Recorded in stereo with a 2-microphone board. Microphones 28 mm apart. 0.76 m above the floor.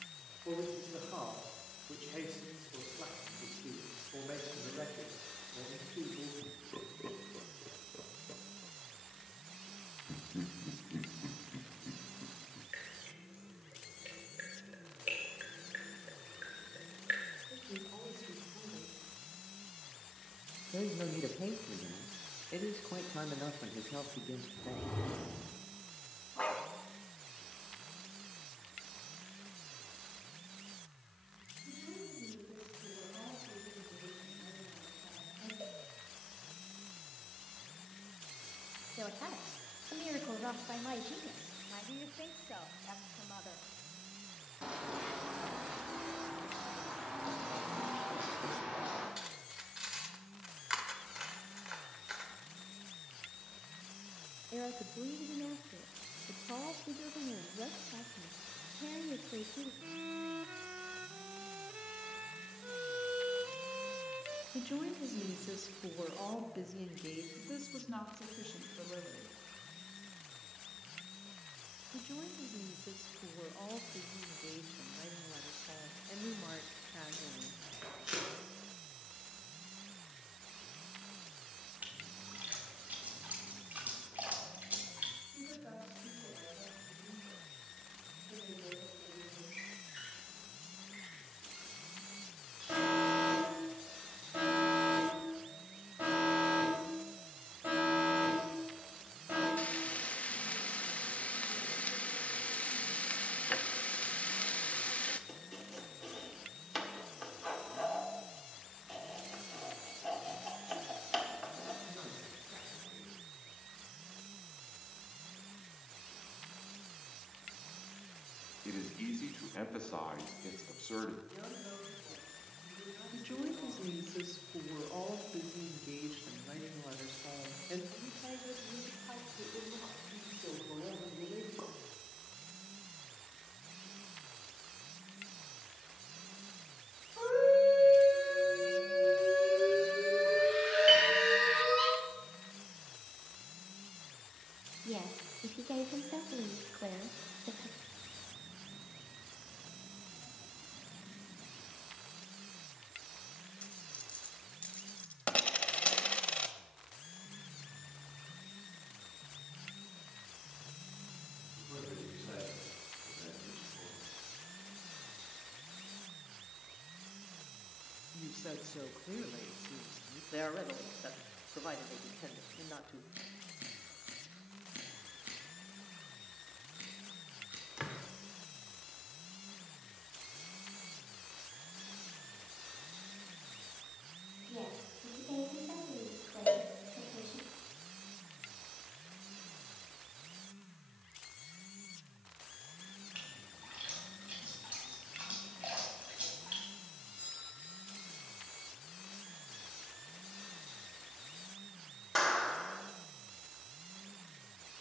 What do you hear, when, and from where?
0.5 s a man speaking: 20° right (ahead or behind), 2 m
6.4 s laughter: centre (ahead or behind), 0.8 m
12.7 s dripping: 80° right, 2.5 m
17.5 s a woman speaking: 10° right (ahead or behind), 2.5 m
20.7 s a man speaking: 60° left (ahead or behind), 0.7 m
24.6 s a whoosh: 65° left (ahead or behind), 1.2 m
26.4 s a dog barking: 45° left (ahead or behind), 1.8 m
31.6 s a woman speaking: 60° right (ahead or behind), 6.5 m
35.6 s a cowbell: 50° right (ahead or behind), 2 m
39.0 s a woman speaking: 30° right (ahead or behind), 1.2 m
41.7 s a woman speaking: 65° left (ahead or behind), 0.9 m
44.6 s running footsteps: 40° right (ahead or behind), 2.5 m; by 49.1 s 65° right (ahead or behind), 5.5 m
49.2 s cutlery clinking: 20° right (ahead or behind), 1.3 m
54.5 s a woman speaking: 10° left (ahead or behind), 0.5 m
59.8 s a violin: 65° right (ahead or behind), 0.5 m
64.5 s a woman speaking: 5° left (ahead or behind), 1.2 m
67.4 s a woman speaking: 15° left (ahead or behind), 1.1 m
71.9 s a woman speaking: 25° left (ahead or behind), 0.7 m
77.1 s tape being pulled: 30° right (ahead or behind), 6.5 m
81.8 s a splash: 65° right (ahead or behind), 2 m
85.3 s a woman speaking: 80° right, 5.5 m
89.5 s a squeak: 20° right (ahead or behind), 3.5 m
92.7 s an alarm: 70° right (ahead or behind), 5.5 m
99.6 s frying: 55° left (ahead or behind), 0.5 m
105.3 s chopping: 5° right (ahead or behind), 1.7 m
111.9 s a man speaking: 25° right (ahead or behind), 5 m
118.7 s a man speaking: 35° left (ahead or behind), 1.4 m
121.3 s a man speaking: 5° right (ahead or behind), 3.5 m
123.1 s a woman speaking: 5° right (ahead or behind), 1.4 m
127.9 s a woman speaking: 25° right (ahead or behind), 1.5 m
129.3 s a woman speaking: 75° right (ahead or behind), 3.5 m
131.6 s a pop: 25° right (ahead or behind), 2.5 m
137.2 s a scream: 10° right (ahead or behind), 6.5 m
140.9 s a clink: 35° right (ahead or behind), 4 m
144.8 s a woman speaking: 55° right (ahead or behind), 1.0 m
147.8 s keys jangling: 5° right (ahead or behind), 0.8 m
153.6 s a dropped coin: 50° left (ahead or behind), 0.8 m
157.2 s a phone buzzing: 40° left (ahead or behind), 1.0 m
161.6 s a man speaking: 40° right (ahead or behind), 7 m
168.1 s a woman speaking: 25° left (ahead or behind), 1.0 m
170.3 s a man speaking: 40° left (ahead or behind), 1.1 m
173.1 s scissors: 85° right, 3.5 m
177.8 s a door slam: 35° right (ahead or behind), 1.5 m
184.5 s a woman speaking: 50° right (ahead or behind), 4.5 m
186.5 s a cowbell: 70° left (ahead or behind), 0.7 m
193.2 s a splash: 55° right (ahead or behind), 4 m
197.0 s a doorbell: 60° right (ahead or behind), 6 m
202.2 s a clap: centre (ahead or behind), 2.5 m